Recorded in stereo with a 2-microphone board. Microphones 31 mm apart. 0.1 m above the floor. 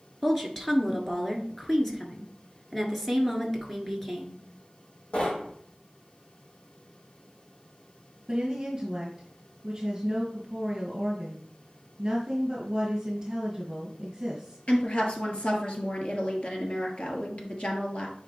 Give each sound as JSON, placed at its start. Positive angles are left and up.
{"t": 0.2, "sound": "a woman speaking", "side_deg": 5, "distance_m": 1.4}
{"t": 5.1, "sound": "knocking", "side_deg": 40, "distance_m": 2.5}
{"t": 8.3, "sound": "a woman speaking", "side_deg": -25, "distance_m": 2.0}
{"t": 14.7, "sound": "a woman speaking", "side_deg": 40, "distance_m": 1.6}